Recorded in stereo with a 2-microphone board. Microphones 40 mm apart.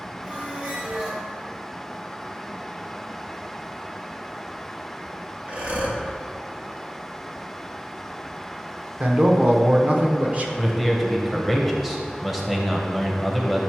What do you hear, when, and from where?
0.2 s a squeak: 25° right (ahead or behind), 1.2 m
5.5 s breathing: 30° right (ahead or behind), 0.9 m
9.0 s a man speaking: 35° right (ahead or behind), 0.8 m
10.6 s a man speaking: 5° right (ahead or behind), 0.7 m